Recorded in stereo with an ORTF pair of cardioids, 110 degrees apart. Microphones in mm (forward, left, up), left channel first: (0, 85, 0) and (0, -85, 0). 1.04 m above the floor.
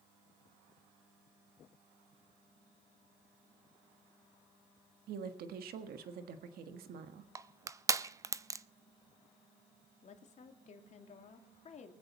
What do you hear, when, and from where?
5.1 s a woman speaking: 65° right, 1.5 m
7.3 s crushing: 20° right, 0.6 m
10.0 s a woman speaking: 45° left, 2.5 m